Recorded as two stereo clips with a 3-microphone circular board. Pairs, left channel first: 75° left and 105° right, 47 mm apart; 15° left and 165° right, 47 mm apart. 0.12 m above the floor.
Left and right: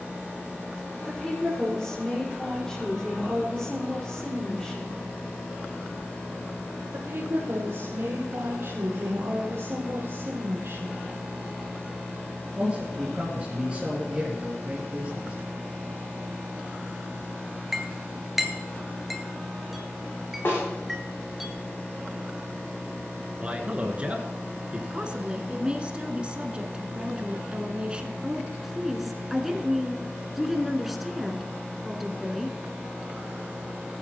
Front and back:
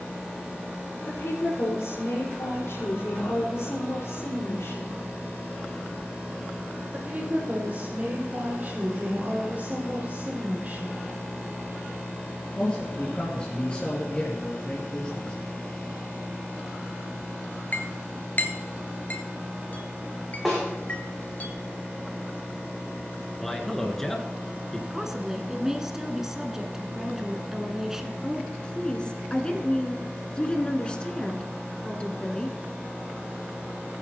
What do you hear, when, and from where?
1.1 s a woman speaking: straight ahead, 6 m
6.9 s a woman speaking: 120° right, 4 m
12.6 s a man speaking: 50° right, 3 m
17.7 s a clink: 20° right, 1.3 m
20.4 s a snare drum: 105° left, 5 m
23.4 s a man speaking: 65° right, 1.9 m
24.9 s a woman speaking: 100° right, 1.2 m
28.2 s a woman speaking: 25° right, 1.3 m